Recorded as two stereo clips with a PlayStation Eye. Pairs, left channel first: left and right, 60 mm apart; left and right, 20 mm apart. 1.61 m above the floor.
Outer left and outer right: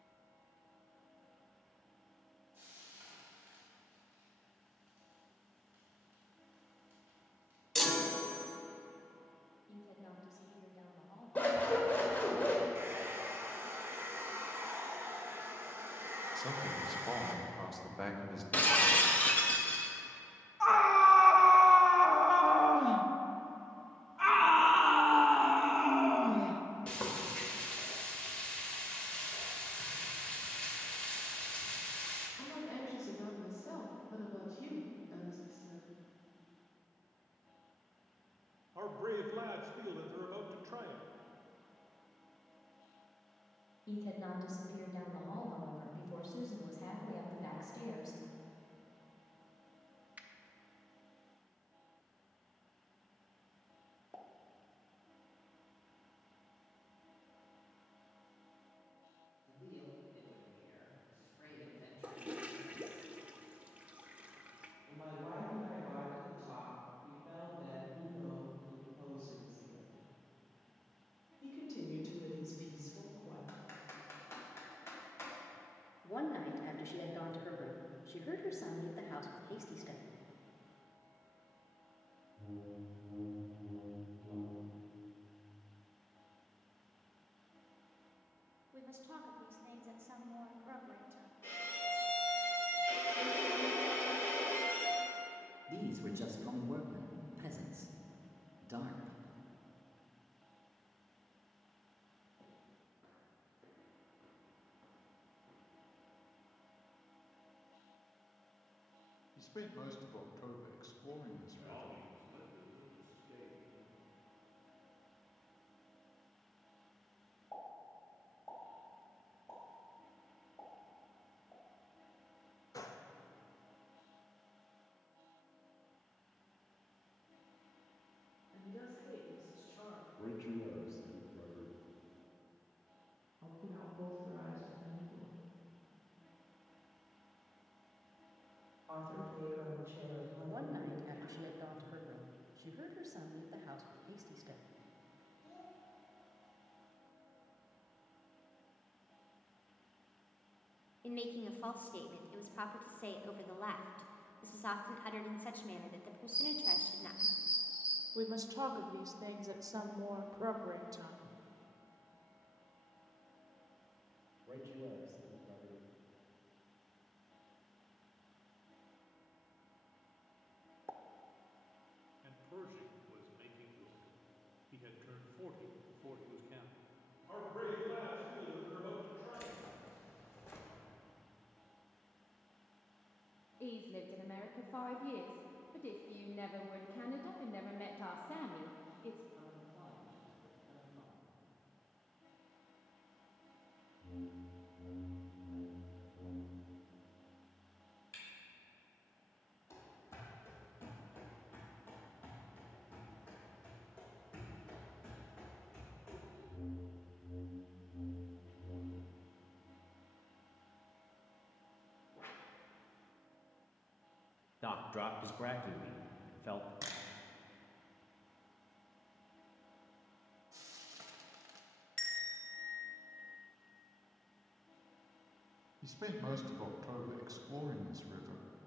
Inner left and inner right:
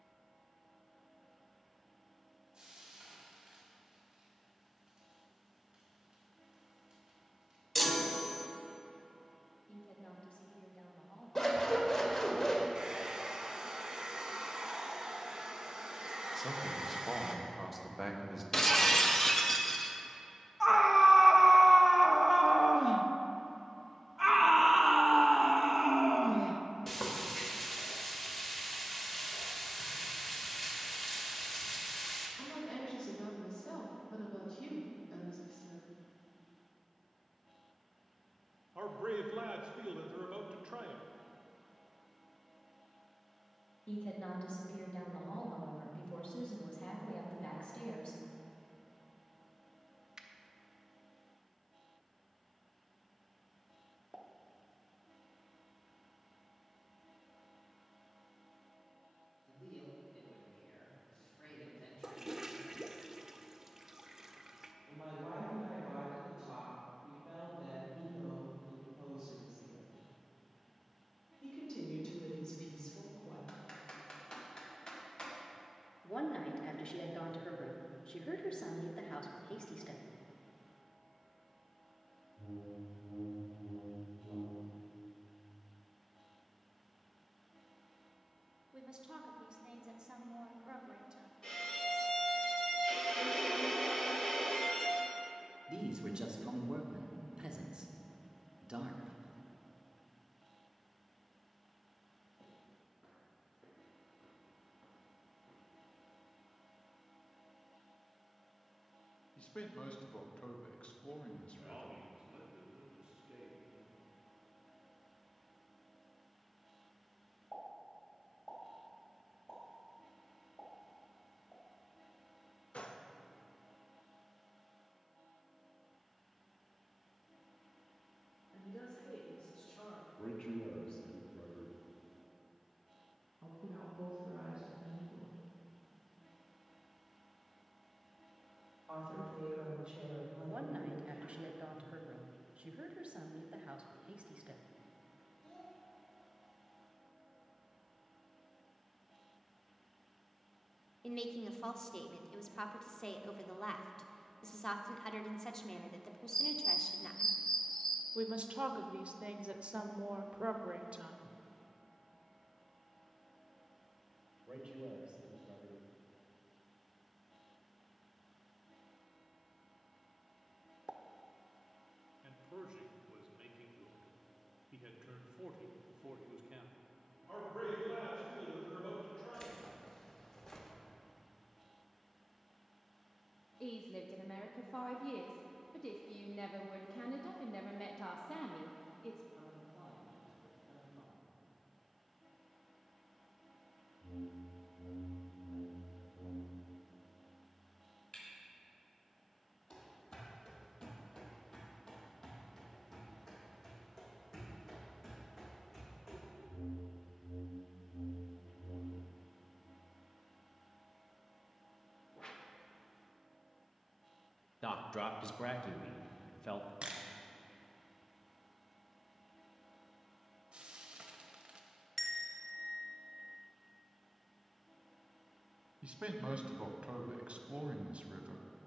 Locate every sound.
2.5 s frying: 35° right (ahead or behind), 4 m
7.8 s a chime: 10° left (ahead or behind), 0.9 m
9.7 s a woman speaking: 85° left, 1.7 m
11.3 s scissors: 30° left (ahead or behind), 1.6 m
12.8 s a hair dryer: 40° right (ahead or behind), 1.0 m
16.4 s a man speaking: centre (ahead or behind), 1.1 m
18.5 s breaking glass: 25° left (ahead or behind), 0.9 m
20.6 s a scream: centre (ahead or behind), 0.7 m
26.9 s frying: 20° left (ahead or behind), 1.4 m
32.4 s a woman speaking: 60° left (ahead or behind), 1.8 m
38.8 s a man speaking: 60° right (ahead or behind), 0.8 m
43.9 s a woman speaking: 85° left, 2 m
50.2 s a finger snap: 25° right (ahead or behind), 0.7 m
54.1 s a pop: 45° right (ahead or behind), 0.9 m
59.5 s a man speaking: 55° left (ahead or behind), 3.5 m
62.0 s a toilet flushing: 20° right (ahead or behind), 0.6 m
64.9 s a woman speaking: 25° right (ahead or behind), 3 m
71.4 s a woman speaking: 60° left (ahead or behind), 3 m
73.5 s typing on a keyboard: 45° left (ahead or behind), 1.7 m
76.0 s a woman speaking: 55° left (ahead or behind), 1.3 m
82.4 s a whoosh: 30° right (ahead or behind), 2.5 m
88.7 s a woman speaking: 40° right (ahead or behind), 1.1 m
91.4 s a violin: 40° left (ahead or behind), 2 m
95.7 s a man speaking: 45° right (ahead or behind), 1.2 m
102.4 s footsteps: centre (ahead or behind), 3.5 m; by 105.6 s 50° right (ahead or behind), 6 m
109.4 s a man speaking: 90° left, 1.0 m
111.6 s a man speaking: 60° right (ahead or behind), 2.5 m
117.5 s a pop: 45° left (ahead or behind), 2.5 m
122.7 s a gunshot: 70° left (ahead or behind), 0.6 m
128.5 s a woman speaking: 70° left (ahead or behind), 1.2 m
130.2 s a man speaking: 60° left (ahead or behind), 1.2 m
133.4 s a woman speaking: 65° right (ahead or behind), 1.7 m
138.9 s a woman speaking: 45° right (ahead or behind), 3 m
140.4 s a woman speaking: 80° right, 0.9 m
145.4 s a child speaking: 60° left (ahead or behind), 2.5 m
151.0 s a woman speaking: 30° left (ahead or behind), 0.7 m
156.3 s a bird: 55° left (ahead or behind), 1.3 m
158.2 s a woman speaking: 85° right, 0.6 m
164.5 s a man speaking: 55° right (ahead or behind), 1.6 m
170.9 s a pop: 45° right (ahead or behind), 0.5 m
172.2 s a man speaking: 35° right (ahead or behind), 1.0 m
177.3 s a man speaking: 45° left (ahead or behind), 3.5 m
179.3 s keys jangling: 40° left (ahead or behind), 1.5 m
183.6 s a woman speaking: 35° left (ahead or behind), 0.6 m
189.3 s a man speaking: 10° right (ahead or behind), 3.5 m
194.0 s a whoosh: 55° left (ahead or behind), 0.7 m
198.1 s a camera shutter: 60° left (ahead or behind), 3.5 m
199.7 s running footsteps: 50° left (ahead or behind), 2.5 m; by 206.3 s 10° left (ahead or behind), 5.5 m
206.5 s a whoosh: 50° left (ahead or behind), 1.3 m
212.2 s a whoosh: 40° left (ahead or behind), 0.9 m
214.6 s a man speaking: 35° left (ahead or behind), 0.8 m
216.8 s a camera shutter: 65° right (ahead or behind), 0.9 m
220.5 s frying: 65° right (ahead or behind), 1.0 m
222.0 s a bell: 20° left (ahead or behind), 1.3 m
225.8 s a man speaking: 85° right, 0.9 m